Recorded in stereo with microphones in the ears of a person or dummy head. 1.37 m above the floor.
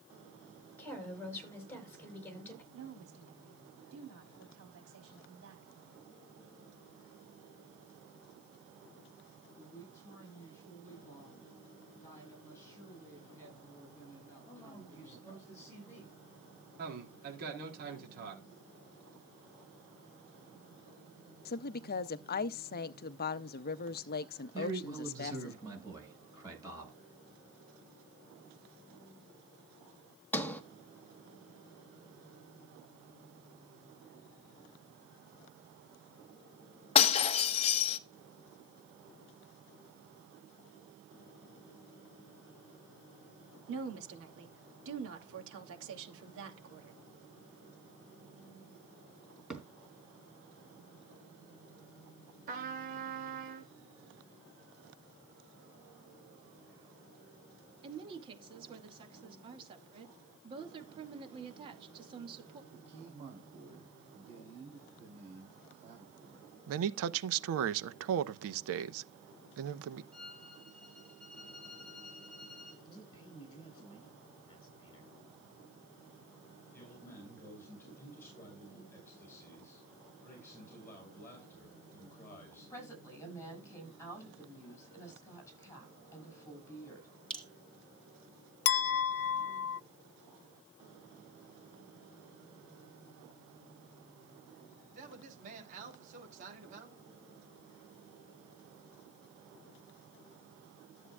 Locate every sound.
0.8 s a woman speaking: 10° left (ahead or behind), 5 m
2.7 s a woman speaking: 75° right (ahead or behind), 3.5 m
9.6 s a woman speaking: 15° left (ahead or behind), 9.5 m
14.5 s a man speaking: 10° left (ahead or behind), 8.5 m
16.8 s a man speaking: 55° right (ahead or behind), 4 m
21.4 s a woman speaking: 45° left (ahead or behind), 0.5 m
24.5 s a man speaking: 20° right (ahead or behind), 6 m
30.3 s a sliding door: 10° left (ahead or behind), 1.3 m
37.0 s breaking glass: 35° left (ahead or behind), 0.9 m
43.7 s a woman speaking: 85° right, 2.5 m
49.5 s a thud: 5° right (ahead or behind), 4 m
52.5 s a trumpet: 50° right (ahead or behind), 6.5 m
57.8 s a woman speaking: 30° right (ahead or behind), 2.5 m
62.7 s a man speaking: 40° right (ahead or behind), 3.5 m
66.7 s a man speaking: 75° right (ahead or behind), 0.8 m
70.1 s a violin: centre (ahead or behind), 6.5 m
72.8 s a man speaking: 25° left (ahead or behind), 7 m
76.7 s a man speaking: 15° left (ahead or behind), 6 m
82.7 s a woman speaking: 15° left (ahead or behind), 8 m
87.3 s dripping: centre (ahead or behind), 1.7 m
88.7 s a clink: 60° left (ahead or behind), 0.5 m
94.9 s a man speaking: 45° right (ahead or behind), 4 m